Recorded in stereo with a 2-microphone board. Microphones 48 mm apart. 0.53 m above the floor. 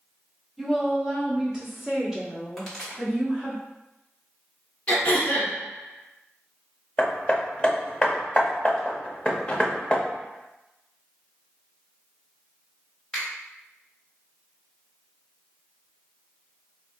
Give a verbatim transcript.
You will allow me to say, General, that you have...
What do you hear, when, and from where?
0.6 s a woman speaking: 10° right (ahead or behind), 1.1 m
2.6 s a pop: 10° left (ahead or behind), 1.3 m
4.9 s throat clearing: 30° left (ahead or behind), 1.2 m
7.0 s hammering: 20° left (ahead or behind), 0.5 m
13.1 s a finger snap: 20° left (ahead or behind), 2.0 m